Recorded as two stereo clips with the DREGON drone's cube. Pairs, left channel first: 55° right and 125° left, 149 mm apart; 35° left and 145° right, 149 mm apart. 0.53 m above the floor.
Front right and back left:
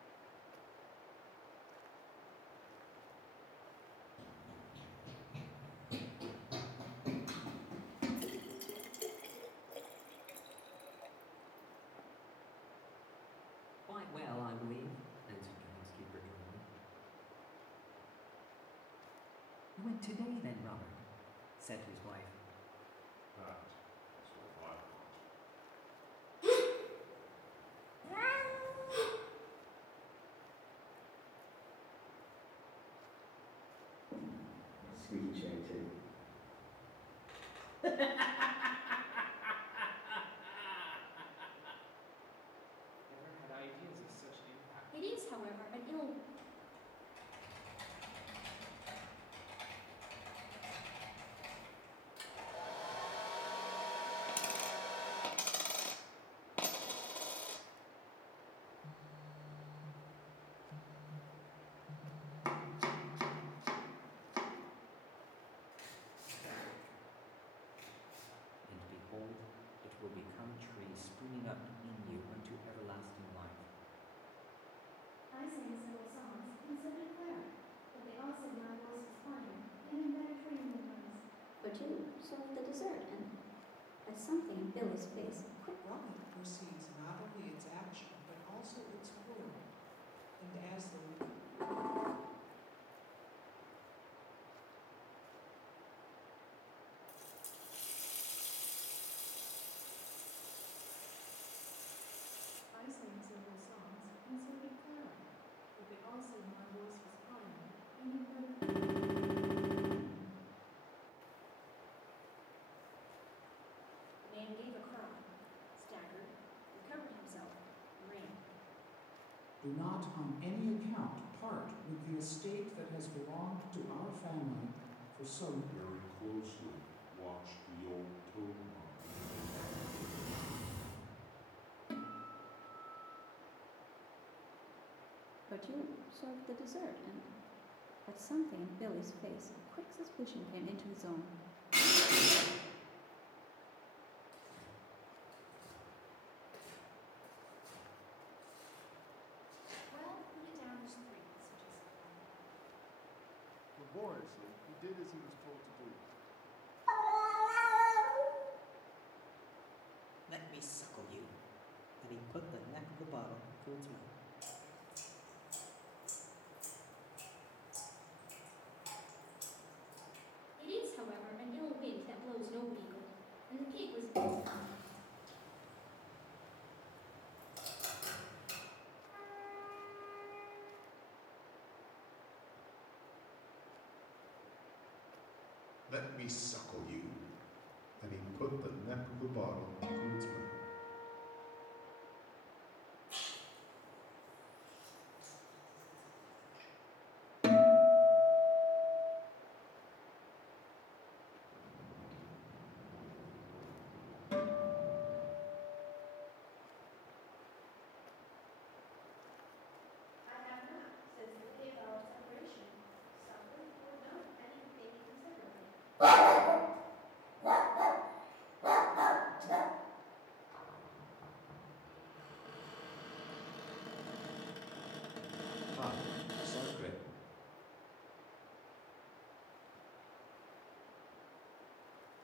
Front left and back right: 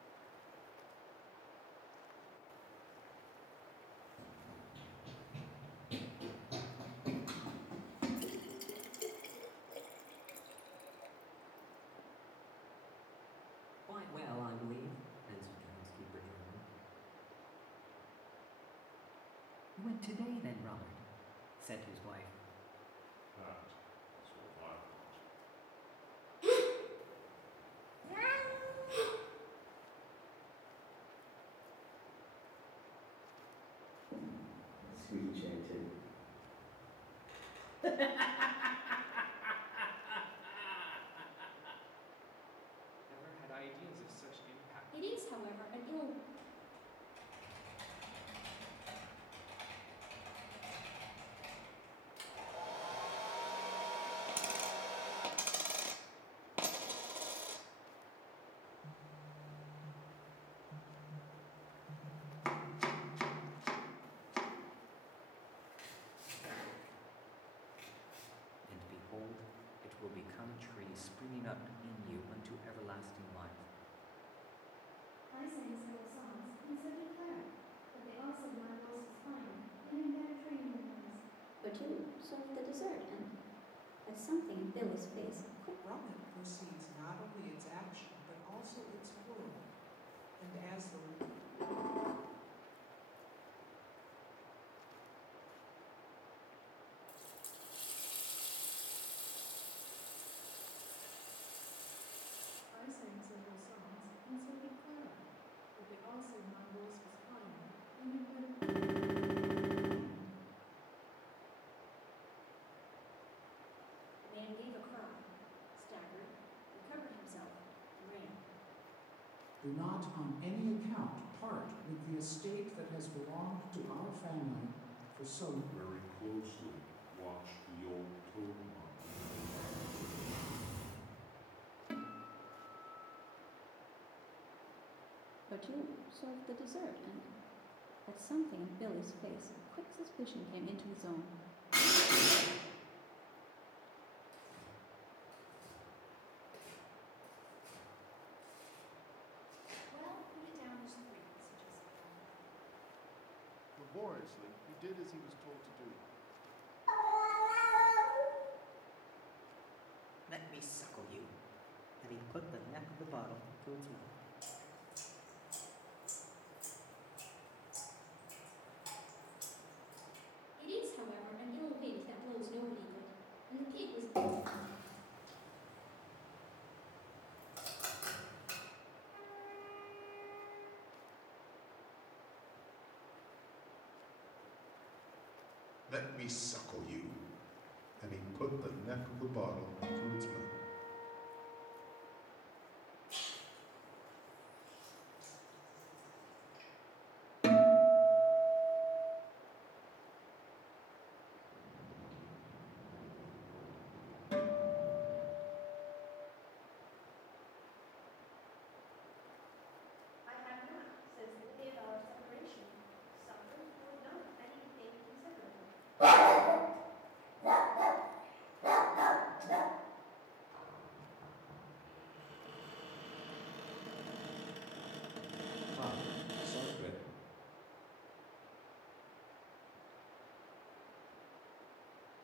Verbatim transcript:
Quite well, I believe, answered the housekeeper dryly. You went today then, Robert, said his wife. That's what I thought. Sweet chanting. Ideas of such impact. It is, however, an ill... And behold, it will become trees springing up in you unto everlasting life. I sang several songs, and so did Clara, but they all said my voice was finer and in better training than hers. But you served the dessert, and at something in Billy's face, quit wrong. Proceeds not only its action, but also its word. And as the I sang several songs, and so did Clara, but they all said my voice was finer and in better. The man gave a cry, staggered, recovered himself, and ran. Do not on any account part with the estate that has belonged to our family for so very closely watch the old toad. But you served the dessert, and at something in Billy's face, a quick suspicion came into his own. Well, put it down as three, suggested Paul. Laboriously, he did as he was told to do. Let me suckle you. And he put the neck of the bottle to its mouth. However, an ill wind that blows nobody good, and the pig was Let me suckle you. And he put the neck of the bottle to its mouth.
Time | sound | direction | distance
4.2 | running footsteps | 75° right | 1.0 m
8.2 | a splash | 20° left | 0.5 m
13.9 | a man speaking | 120° right | 1.3 m
19.8 | a man speaking | 90° right | 0.6 m
23.4 | a man speaking | straight behind | 3 m
26.4 | a gasp | 115° right | 3.5 m
28.0 | a cat meowing | 130° right | 0.6 m
34.1 | a squeak | 150° right | 4.5 m
37.8 | laughter | 10° right | 0.8 m
43.1 | a man speaking | 130° left | 1.2 m
44.9 | a woman speaking | straight ahead | 1.6 m
46.2 | typing on a keyboard | 105° right | 3.5 m
52.2 | a hair dryer | 105° right | 1.6 m
54.3 | a dropped coin | 105° right | 0.5 m
58.6 | a phone buzzing | 85° right | 0.7 m
62.5 | chopping | 115° left | 0.9 m
65.7 | chopping | 70° right | 3 m
68.6 | a man speaking | 125° left | 1.0 m
75.3 | a woman speaking | 115° right | 4 m
81.6 | a woman speaking | 105° right | 1.8 m
85.8 | a woman speaking | 75° right | 1.7 m
91.2 | dishes clattering | 50° left | 0.7 m
97.1 | a running tap | 20° right | 0.8 m
102.7 | a woman speaking | 90° right | 3 m
108.6 | a gunshot | 70° right | 0.8 m
114.2 | a woman speaking | 20° right | 1.6 m
119.6 | a woman speaking | 90° right | 2.5 m
125.7 | a man speaking | 35° right | 1.4 m
129.0 | a sliding door | 175° left | 1.8 m
131.9 | a guitar | 75° right | 0.9 m
135.5 | a woman speaking | 175° left | 0.8 m
141.7 | a drill | 100° left | 3 m
144.3 | tearing paper | straight behind | 2.5 m
149.9 | a woman speaking | 105° right | 2.5 m
153.8 | a man speaking | 55° right | 0.6 m
156.9 | a scream | 35° left | 1.7 m
160.3 | a man speaking | 40° right | 0.9 m
164.4 | dripping | 160° left | 3.5 m
170.6 | a woman speaking | 155° right | 3.5 m
174.2 | dripping | 140° left | 3 m
179.0 | a flute | 30° left | 1.2 m
185.9 | a man speaking | 55° right | 1.9 m
189.8 | a guitar | 40° right | 3 m
193.1 | a splash | 160° right | 4.5 m
197.4 | a guitar | 75° left | 0.9 m
201.5 | snoring | 170° left | 4.5 m
204.3 | a guitar | 15° right | 1.8 m
210.3 | a woman speaking | 75° right | 3 m
216.0 | a dog barking | straight behind | 1.1 m
220.5 | a cupboard door | 115° right | 1.0 m
225.7 | a man speaking | 140° right | 1.2 m